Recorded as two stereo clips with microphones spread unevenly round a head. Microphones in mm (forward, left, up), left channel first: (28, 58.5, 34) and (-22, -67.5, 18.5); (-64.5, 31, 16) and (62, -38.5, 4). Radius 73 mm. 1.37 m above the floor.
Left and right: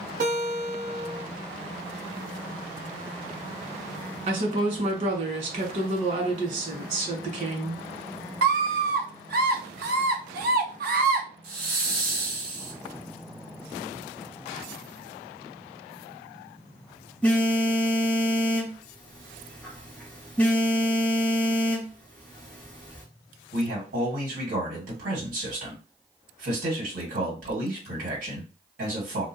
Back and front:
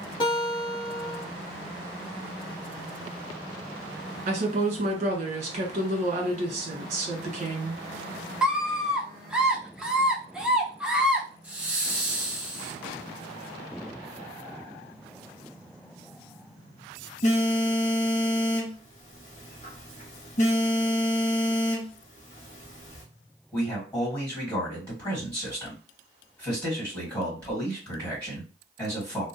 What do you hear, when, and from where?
0.2 s a guitar: 150° right, 0.8 m
4.3 s a woman speaking: 75° right, 1.2 m
8.4 s a scream: 115° right, 0.7 m
11.4 s a hiss: 115° right, 0.9 m
17.2 s a phone buzzing: 140° left, 0.9 m
23.5 s a man speaking: 135° right, 1.7 m